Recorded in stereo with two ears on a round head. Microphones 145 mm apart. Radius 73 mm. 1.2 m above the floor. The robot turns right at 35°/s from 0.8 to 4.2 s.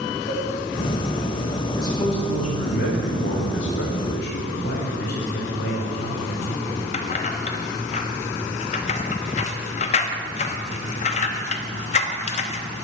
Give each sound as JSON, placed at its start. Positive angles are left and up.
{"t": 0.3, "sound": "a cowbell", "side_deg": 60, "distance_m": 5.5}
{"t": 1.8, "sound": "a man speaking", "azimuth_deg": 20, "distance_m": 3.0}
{"t": 4.6, "sound": "a man speaking", "side_deg": 70, "distance_m": 4.5}
{"t": 6.9, "sound": "keys jangling", "side_deg": 40, "distance_m": 1.0}